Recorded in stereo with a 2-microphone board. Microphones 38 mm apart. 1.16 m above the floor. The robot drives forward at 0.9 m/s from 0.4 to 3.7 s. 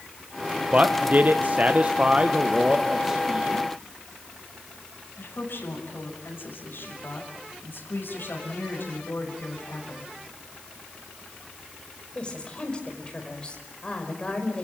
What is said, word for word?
But did it satisfy the law of speed? I hope she won't pull the princesses, she thought, and squeezed herself nearer to the door to hear what happened. This is Kent that we traverse. Ah, the garden of the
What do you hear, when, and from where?
0.7 s a man speaking: 35° right (ahead or behind), 1.0 m; by 3.7 s 15° right (ahead or behind), 2 m
5.2 s a woman speaking: 70° left (ahead or behind), 6.5 m
12.2 s a woman speaking: 25° left (ahead or behind), 5 m